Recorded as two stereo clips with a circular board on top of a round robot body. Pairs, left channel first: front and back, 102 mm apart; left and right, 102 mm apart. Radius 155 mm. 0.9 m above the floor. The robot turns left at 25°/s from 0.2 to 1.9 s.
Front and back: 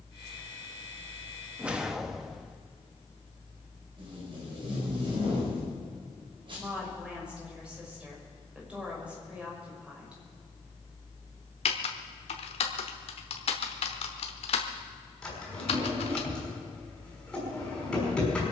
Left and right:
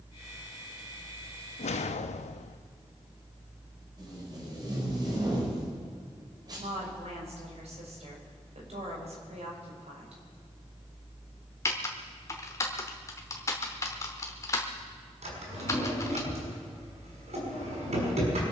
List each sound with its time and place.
1.6 s a whoosh: 100° left, 0.6 m; by 2.6 s 95° left, 0.6 m
4.0 s tape being pulled: 140° right, 5 m
6.6 s a woman speaking: 100° right, 6 m
11.7 s typing on a keyboard: 25° left, 0.9 m
15.2 s a drawer: 85° right, 5.5 m